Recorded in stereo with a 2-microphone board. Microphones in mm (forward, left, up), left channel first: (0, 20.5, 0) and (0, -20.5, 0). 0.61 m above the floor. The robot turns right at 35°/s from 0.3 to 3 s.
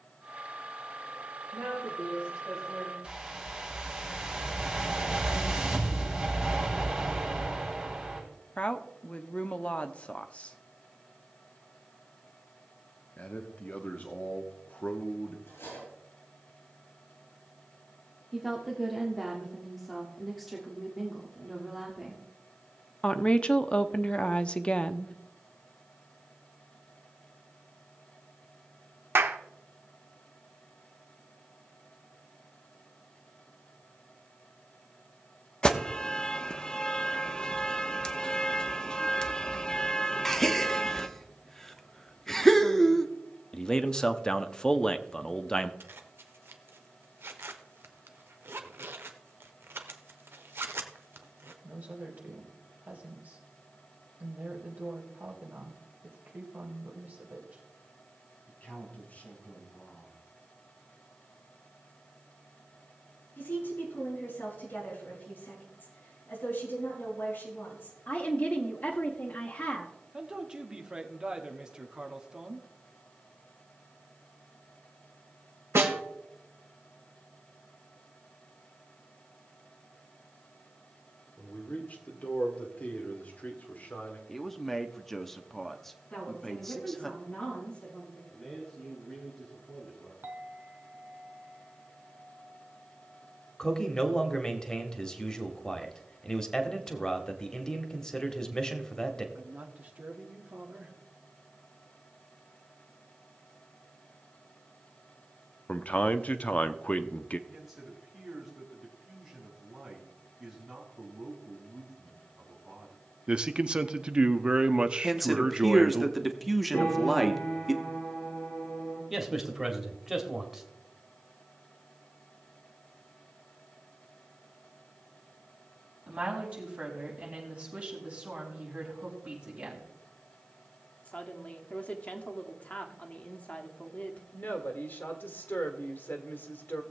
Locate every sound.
1.5 s a woman speaking: 50° right, 3 m; by 2.9 s straight ahead, 3 m
3.0 s a whoosh: 20° right (ahead or behind), 5 m
8.6 s a woman speaking: 30° left (ahead or behind), 0.8 m
13.2 s a man speaking: 35° left (ahead or behind), 1.0 m
15.5 s cutlery clinking: 70° left (ahead or behind), 7.5 m
18.3 s a woman speaking: centre (ahead or behind), 1.5 m
23.0 s a woman speaking: 25° left (ahead or behind), 0.6 m
29.1 s a clap: 65° right (ahead or behind), 0.9 m
35.6 s an alarm: 20° left (ahead or behind), 0.9 m
40.2 s a gasp: 10° left (ahead or behind), 0.9 m
43.5 s a man speaking: 20° left (ahead or behind), 0.6 m
45.8 s a zipper: 65° right (ahead or behind), 1.1 m
51.6 s a woman speaking: 40° right (ahead or behind), 3 m
58.5 s a man speaking: 40° left (ahead or behind), 4.5 m
63.4 s a woman speaking: 55° left (ahead or behind), 7 m
68.1 s a woman speaking: 50° left (ahead or behind), 1.2 m
70.1 s a man speaking: 20° right (ahead or behind), 1.3 m
75.8 s a snare drum: 80° right, 2.0 m
81.4 s a man speaking: 40° left (ahead or behind), 2 m
84.3 s a man speaking: 5° left (ahead or behind), 0.8 m
86.1 s a woman speaking: 25° left (ahead or behind), 6.5 m
88.3 s a man speaking: 20° left (ahead or behind), 4.5 m
90.2 s a clink: 60° right (ahead or behind), 1.3 m
93.6 s a man speaking: 15° left (ahead or behind), 1.3 m
99.3 s a man speaking: 40° right (ahead or behind), 1.5 m
105.7 s a man speaking: 35° left (ahead or behind), 0.7 m
107.5 s a man speaking: 5° right (ahead or behind), 4.5 m
113.3 s a man speaking: 25° right (ahead or behind), 0.6 m
115.0 s a man speaking: centre (ahead or behind), 1.0 m
116.7 s a piano: 80° left, 7 m
119.1 s a man speaking: 10° right (ahead or behind), 1.4 m
126.1 s a woman speaking: 30° right (ahead or behind), 5 m
131.1 s a woman speaking: 35° left (ahead or behind), 1.5 m
134.3 s a woman speaking: 55° left (ahead or behind), 1.5 m